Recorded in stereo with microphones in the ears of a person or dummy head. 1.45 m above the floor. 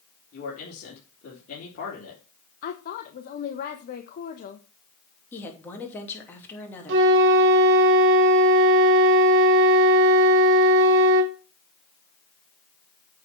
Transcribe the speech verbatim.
You are innocent of any part in it. I thought it was only raspberry cordial. He had one adventure after another.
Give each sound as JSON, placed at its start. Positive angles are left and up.
{"t": 0.3, "sound": "a man speaking", "side_deg": 40, "distance_m": 3.5}
{"t": 2.6, "sound": "a woman speaking", "side_deg": 50, "distance_m": 1.0}
{"t": 5.3, "sound": "a woman speaking", "side_deg": 10, "distance_m": 2.5}
{"t": 6.9, "sound": "a flute", "side_deg": -65, "distance_m": 1.3}